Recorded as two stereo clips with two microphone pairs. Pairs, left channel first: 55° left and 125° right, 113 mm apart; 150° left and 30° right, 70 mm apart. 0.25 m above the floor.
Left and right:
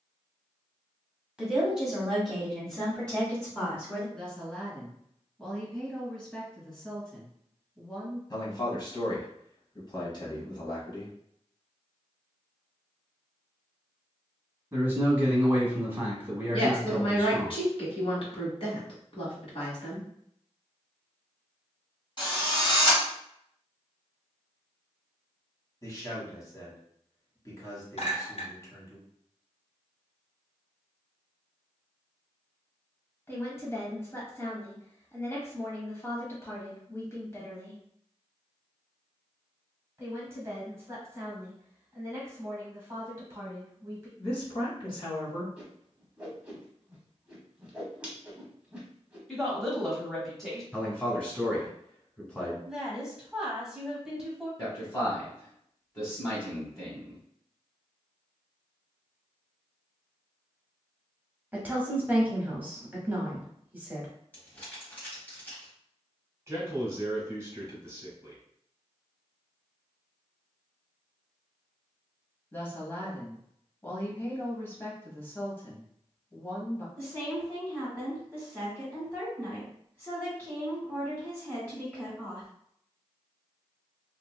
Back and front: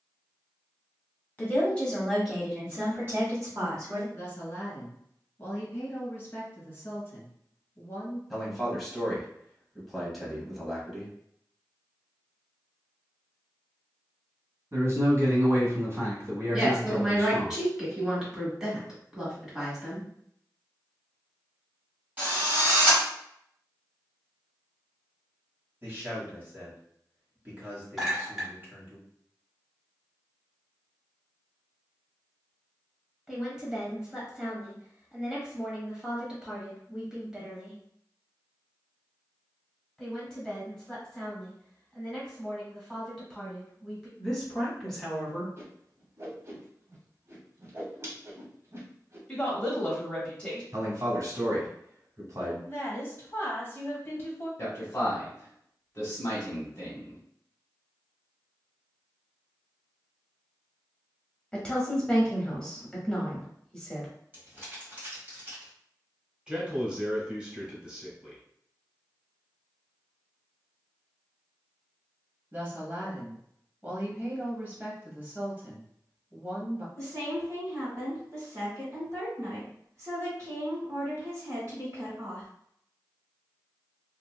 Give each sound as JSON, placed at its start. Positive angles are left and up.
{"t": 1.4, "sound": "a woman speaking", "azimuth_deg": 160, "distance_m": 1.4}
{"t": 4.1, "sound": "a woman speaking", "azimuth_deg": 135, "distance_m": 1.8}
{"t": 8.3, "sound": "a man speaking", "azimuth_deg": 60, "distance_m": 1.3}
{"t": 14.7, "sound": "a man speaking", "azimuth_deg": -60, "distance_m": 1.2}
{"t": 16.5, "sound": "a woman speaking", "azimuth_deg": 50, "distance_m": 1.7}
{"t": 22.2, "sound": "a drill", "azimuth_deg": 30, "distance_m": 1.9}
{"t": 25.8, "sound": "a man speaking", "azimuth_deg": 15, "distance_m": 1.5}
{"t": 28.0, "sound": "a clink", "azimuth_deg": 55, "distance_m": 1.8}
{"t": 33.3, "sound": "a woman speaking", "azimuth_deg": 35, "distance_m": 1.0}
{"t": 40.0, "sound": "a woman speaking", "azimuth_deg": -145, "distance_m": 1.5}
{"t": 44.2, "sound": "a woman speaking", "azimuth_deg": 65, "distance_m": 1.9}
{"t": 45.6, "sound": "a whoosh", "azimuth_deg": -50, "distance_m": 0.9}
{"t": 49.3, "sound": "a woman speaking", "azimuth_deg": 135, "distance_m": 0.9}
{"t": 50.7, "sound": "a man speaking", "azimuth_deg": -20, "distance_m": 1.5}
{"t": 52.6, "sound": "a woman speaking", "azimuth_deg": 155, "distance_m": 1.1}
{"t": 54.6, "sound": "a man speaking", "azimuth_deg": 105, "distance_m": 1.4}
{"t": 61.5, "sound": "a woman speaking", "azimuth_deg": -165, "distance_m": 1.0}
{"t": 64.3, "sound": "crumpling", "azimuth_deg": 0, "distance_m": 1.7}
{"t": 66.5, "sound": "a man speaking", "azimuth_deg": -100, "distance_m": 1.2}
{"t": 72.5, "sound": "a woman speaking", "azimuth_deg": 10, "distance_m": 1.2}
{"t": 77.0, "sound": "a woman speaking", "azimuth_deg": -10, "distance_m": 1.7}